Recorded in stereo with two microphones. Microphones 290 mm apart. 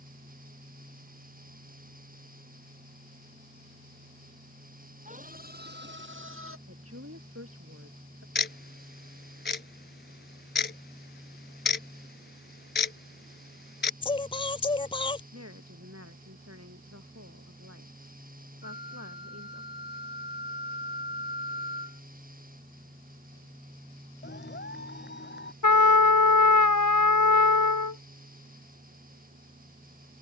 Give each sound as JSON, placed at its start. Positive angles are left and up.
{"t": 5.0, "sound": "a scream", "side_deg": -25}
{"t": 6.7, "sound": "a woman speaking", "side_deg": -50}
{"t": 8.3, "sound": "ticking", "side_deg": 35}
{"t": 14.0, "sound": "singing", "side_deg": 15}
{"t": 15.3, "sound": "a woman speaking", "side_deg": -55}
{"t": 18.6, "sound": "a flute", "side_deg": -15}
{"t": 24.2, "sound": "a clap", "side_deg": 35}
{"t": 25.6, "sound": "a trumpet", "side_deg": 85}